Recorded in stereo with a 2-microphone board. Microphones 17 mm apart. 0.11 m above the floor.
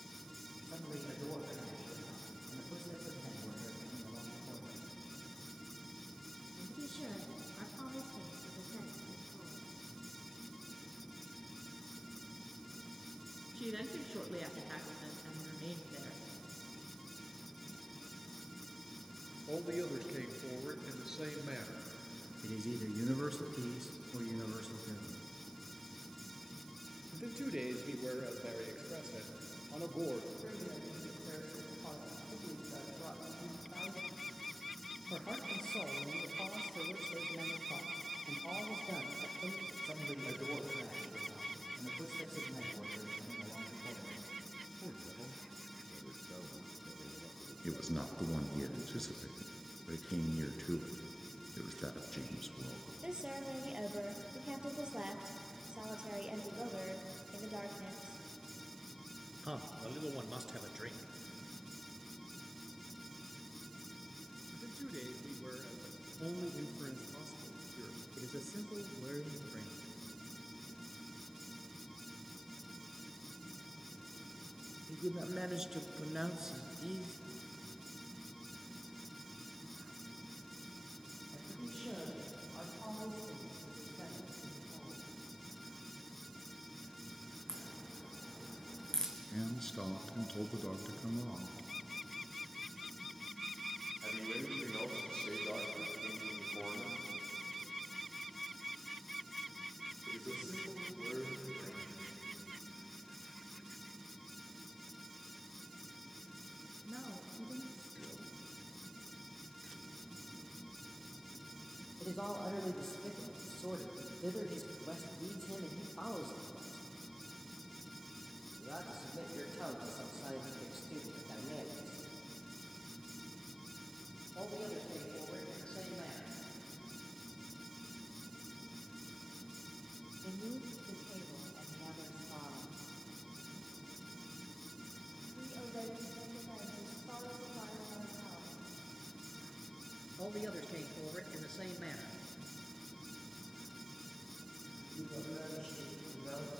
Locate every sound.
0.7 s a man speaking: 35° left (ahead or behind), 7.5 m
6.6 s a woman speaking: 20° left (ahead or behind), 1.7 m
13.6 s a woman speaking: 15° right (ahead or behind), 1.5 m
19.5 s a man speaking: 30° right (ahead or behind), 2 m
22.4 s a man speaking: 25° right (ahead or behind), 1.8 m
27.1 s a man speaking: 45° right (ahead or behind), 2 m
30.4 s a woman speaking: 70° left (ahead or behind), 5.5 m
35.1 s a man speaking: 45° left (ahead or behind), 2.5 m
39.8 s a man speaking: centre (ahead or behind), 7 m
44.8 s a man speaking: 35° left (ahead or behind), 1.8 m
47.6 s a man speaking: 15° left (ahead or behind), 1.6 m
53.0 s a woman speaking: 60° right (ahead or behind), 2.5 m
59.4 s a man speaking: 25° right (ahead or behind), 1.4 m
64.5 s a man speaking: 25° right (ahead or behind), 1.2 m
66.0 s a man speaking: 20° right (ahead or behind), 1.1 m
68.2 s a man speaking: 5° left (ahead or behind), 1.2 m
74.9 s a man speaking: 30° right (ahead or behind), 1.3 m
81.3 s a woman speaking: 25° left (ahead or behind), 6.5 m
87.5 s a crack: 30° left (ahead or behind), 1.8 m
89.3 s a man speaking: 20° left (ahead or behind), 1.4 m
94.0 s a man speaking: 65° left (ahead or behind), 5.5 m
100.1 s a man speaking: 40° left (ahead or behind), 9.5 m
106.8 s a woman speaking: 15° right (ahead or behind), 1.6 m
112.0 s a man speaking: 25° left (ahead or behind), 3 m
118.6 s a man speaking: 25° right (ahead or behind), 4.5 m
124.3 s a man speaking: 65° left (ahead or behind), 5 m
130.2 s a woman speaking: 55° right (ahead or behind), 3 m
135.3 s a woman speaking: centre (ahead or behind), 5.5 m
140.2 s a man speaking: 25° left (ahead or behind), 1.3 m
144.8 s a man speaking: 45° left (ahead or behind), 8.5 m